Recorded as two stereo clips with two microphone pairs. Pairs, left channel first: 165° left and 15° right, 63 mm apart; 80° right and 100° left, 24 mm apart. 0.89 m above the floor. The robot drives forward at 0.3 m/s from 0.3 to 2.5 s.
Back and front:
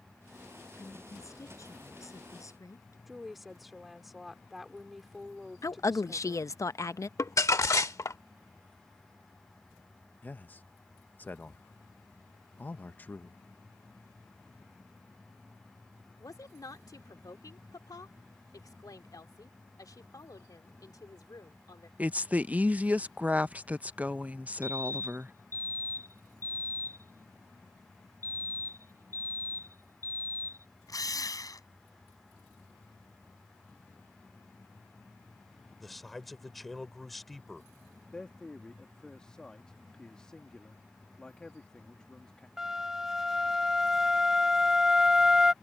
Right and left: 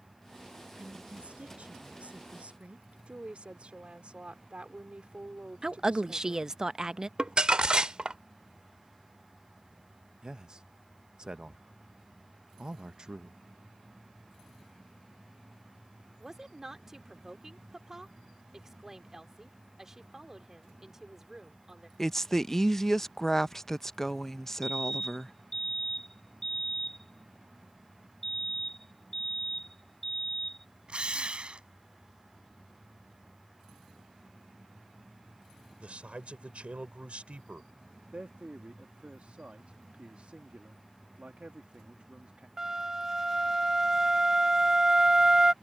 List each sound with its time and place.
0.8 s a woman speaking: 125° left; by 3.0 s 130° left
3.1 s a woman speaking: 70° left
5.6 s a woman speaking: 165° left
7.2 s crumpling: 145° left
10.2 s a man speaking: 130° left
16.2 s a woman speaking: 175° left
22.0 s a woman speaking: 30° right
24.6 s a fire alarm: 150° right
30.9 s a drill: 145° left
35.8 s a man speaking: 75° left
38.1 s a man speaking: 85° left
42.6 s a flute: 55° left